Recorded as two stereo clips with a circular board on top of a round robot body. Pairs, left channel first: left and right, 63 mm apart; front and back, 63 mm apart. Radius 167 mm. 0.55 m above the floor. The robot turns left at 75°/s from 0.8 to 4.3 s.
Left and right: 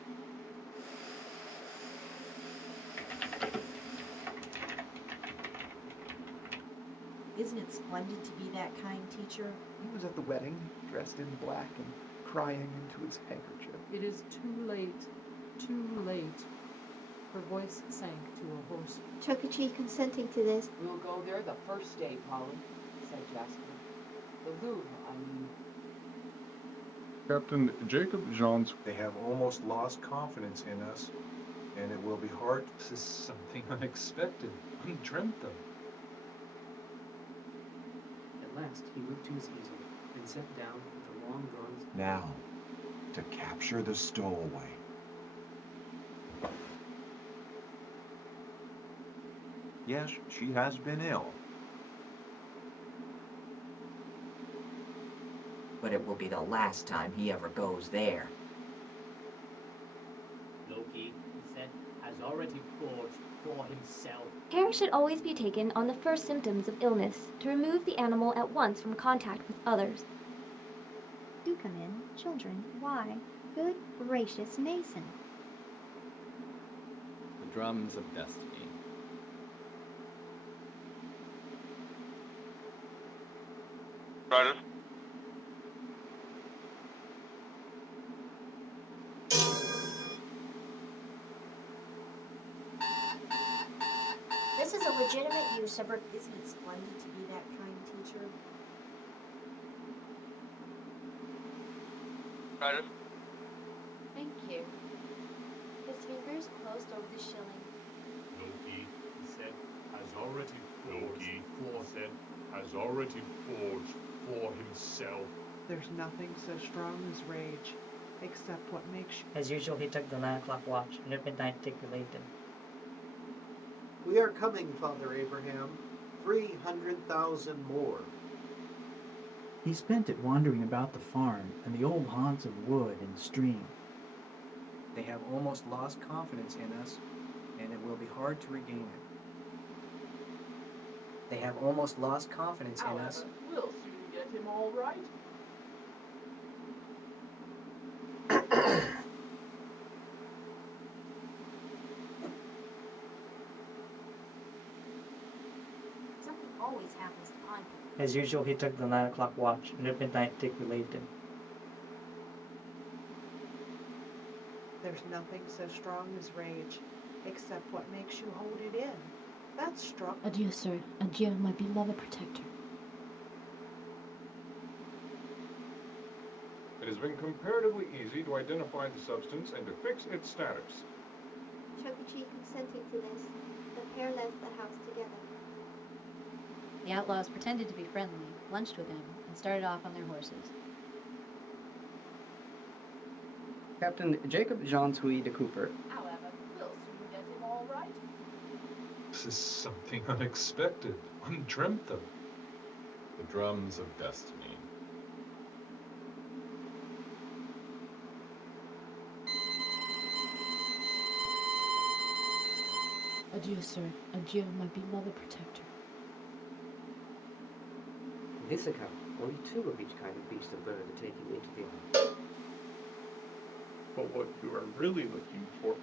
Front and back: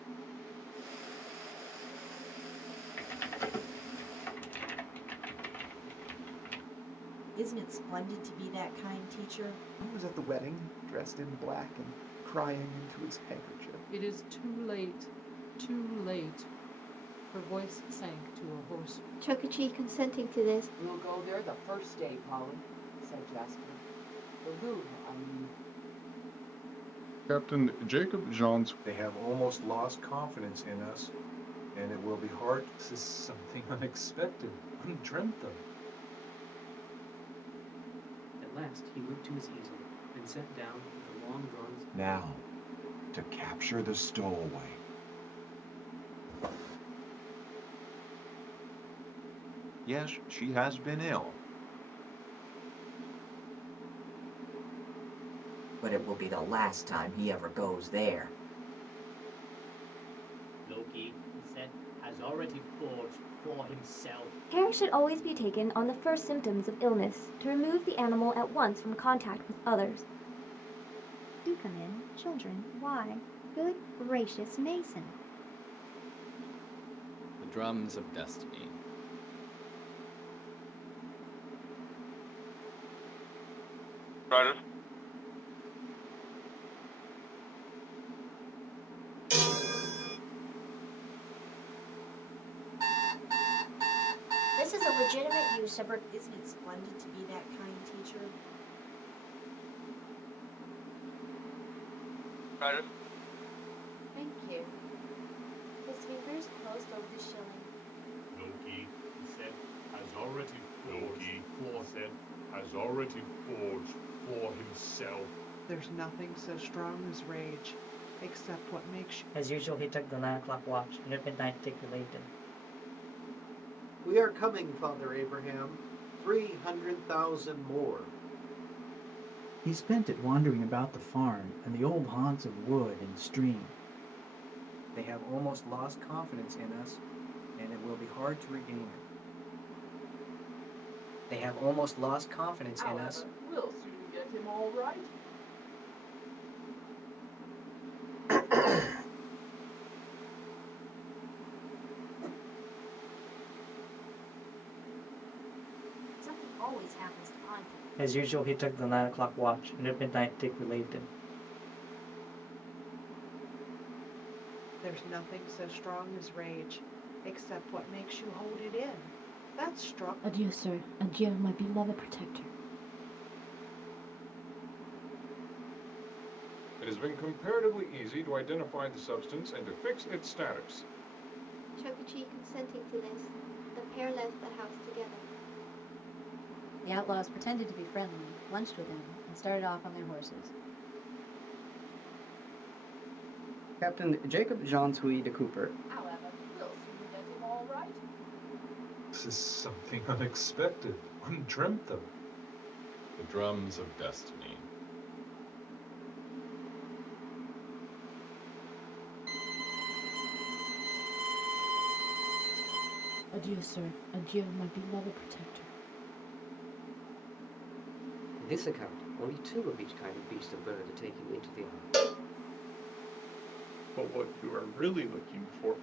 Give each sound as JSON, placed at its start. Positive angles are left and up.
{"t": 3.0, "sound": "typing on a keyboard", "azimuth_deg": 50, "distance_m": 0.8}
{"t": 7.4, "sound": "a woman speaking", "azimuth_deg": -160, "distance_m": 1.7}
{"t": 9.8, "sound": "a man speaking", "azimuth_deg": 145, "distance_m": 0.9}
{"t": 13.9, "sound": "a woman speaking", "azimuth_deg": 65, "distance_m": 0.7}
{"t": 19.2, "sound": "a woman speaking", "azimuth_deg": -125, "distance_m": 0.9}
{"t": 20.8, "sound": "a woman speaking", "azimuth_deg": -140, "distance_m": 1.3}
{"t": 27.3, "sound": "a man speaking", "azimuth_deg": -105, "distance_m": 0.6}
{"t": 28.9, "sound": "a man speaking", "azimuth_deg": 140, "distance_m": 1.2}
{"t": 32.8, "sound": "a man speaking", "azimuth_deg": 165, "distance_m": 1.3}
{"t": 38.4, "sound": "a man speaking", "azimuth_deg": -105, "distance_m": 1.5}
{"t": 41.9, "sound": "a man speaking", "azimuth_deg": -135, "distance_m": 0.9}
{"t": 46.3, "sound": "a drawer", "azimuth_deg": 155, "distance_m": 0.8}
{"t": 49.9, "sound": "a man speaking", "azimuth_deg": 115, "distance_m": 0.7}
{"t": 55.8, "sound": "a man speaking", "azimuth_deg": 165, "distance_m": 1.0}
{"t": 60.6, "sound": "a man speaking", "azimuth_deg": -140, "distance_m": 1.6}
{"t": 64.5, "sound": "a woman speaking", "azimuth_deg": -20, "distance_m": 0.7}
{"t": 71.5, "sound": "a woman speaking", "azimuth_deg": 35, "distance_m": 0.6}
{"t": 77.4, "sound": "a man speaking", "azimuth_deg": 85, "distance_m": 0.6}
{"t": 84.3, "sound": "a man speaking", "azimuth_deg": -15, "distance_m": 0.6}
{"t": 89.3, "sound": "a chime", "azimuth_deg": -120, "distance_m": 1.4}
{"t": 92.8, "sound": "an alarm clock", "azimuth_deg": 165, "distance_m": 1.2}
{"t": 94.6, "sound": "a woman speaking", "azimuth_deg": -115, "distance_m": 1.7}
{"t": 96.1, "sound": "a woman speaking", "azimuth_deg": -115, "distance_m": 1.7}
{"t": 102.6, "sound": "a man speaking", "azimuth_deg": 35, "distance_m": 0.7}
{"t": 104.2, "sound": "a woman speaking", "azimuth_deg": 165, "distance_m": 1.5}
{"t": 108.3, "sound": "a man speaking", "azimuth_deg": -110, "distance_m": 1.5}
{"t": 110.8, "sound": "a man speaking", "azimuth_deg": -45, "distance_m": 1.1}
{"t": 115.7, "sound": "a woman speaking", "azimuth_deg": 65, "distance_m": 0.7}
{"t": 119.3, "sound": "a man speaking", "azimuth_deg": -35, "distance_m": 1.1}
{"t": 124.0, "sound": "a man speaking", "azimuth_deg": -120, "distance_m": 1.4}
{"t": 129.7, "sound": "a man speaking", "azimuth_deg": -145, "distance_m": 0.8}
{"t": 134.9, "sound": "a man speaking", "azimuth_deg": -165, "distance_m": 1.0}
{"t": 141.3, "sound": "a man speaking", "azimuth_deg": -90, "distance_m": 1.2}
{"t": 142.8, "sound": "a woman speaking", "azimuth_deg": -135, "distance_m": 1.3}
{"t": 148.3, "sound": "throat clearing", "azimuth_deg": -160, "distance_m": 1.5}
{"t": 152.2, "sound": "a whoosh", "azimuth_deg": 175, "distance_m": 1.3}
{"t": 156.2, "sound": "a woman speaking", "azimuth_deg": -135, "distance_m": 1.6}
{"t": 158.0, "sound": "a man speaking", "azimuth_deg": -60, "distance_m": 1.0}
{"t": 164.8, "sound": "a woman speaking", "azimuth_deg": -65, "distance_m": 1.2}
{"t": 170.2, "sound": "a woman speaking", "azimuth_deg": 160, "distance_m": 0.7}
{"t": 176.8, "sound": "a man speaking", "azimuth_deg": 100, "distance_m": 1.2}
{"t": 181.8, "sound": "a woman speaking", "azimuth_deg": 120, "distance_m": 1.0}
{"t": 186.8, "sound": "a woman speaking", "azimuth_deg": -15, "distance_m": 0.9}
{"t": 193.8, "sound": "a man speaking", "azimuth_deg": -145, "distance_m": 0.8}
{"t": 195.9, "sound": "a woman speaking", "azimuth_deg": -165, "distance_m": 1.7}
{"t": 199.1, "sound": "a man speaking", "azimuth_deg": 180, "distance_m": 1.3}
{"t": 203.2, "sound": "a man speaking", "azimuth_deg": -95, "distance_m": 1.3}
{"t": 209.3, "sound": "a violin", "azimuth_deg": -170, "distance_m": 1.5}
{"t": 213.3, "sound": "a woman speaking", "azimuth_deg": 15, "distance_m": 1.0}
{"t": 218.4, "sound": "a man speaking", "azimuth_deg": 105, "distance_m": 0.9}
{"t": 221.9, "sound": "a cowbell", "azimuth_deg": -100, "distance_m": 1.2}
{"t": 224.0, "sound": "a man speaking", "azimuth_deg": 75, "distance_m": 1.3}